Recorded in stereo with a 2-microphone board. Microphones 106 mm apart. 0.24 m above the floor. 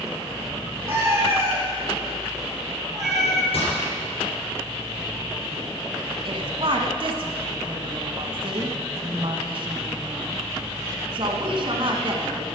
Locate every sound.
0.9 s a cat meowing: 25° right (ahead or behind), 3.5 m; by 3.4 s centre (ahead or behind), 3 m
3.5 s a gunshot: 65° left (ahead or behind), 5 m
6.2 s a woman speaking: 55° right (ahead or behind), 1.6 m